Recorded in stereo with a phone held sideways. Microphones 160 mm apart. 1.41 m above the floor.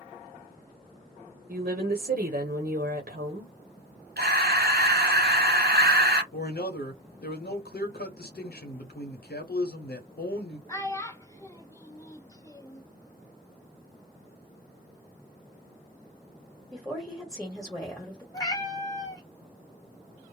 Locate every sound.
1.5 s a woman speaking: 70° right (ahead or behind), 0.8 m
4.2 s breathing: 75° right (ahead or behind), 0.8 m
6.3 s a man speaking: 75° left (ahead or behind), 1.0 m
10.7 s a child speaking: 20° left (ahead or behind), 0.5 m
16.7 s a woman speaking: 5° left (ahead or behind), 1.1 m
18.3 s a cat meowing: 25° left (ahead or behind), 0.8 m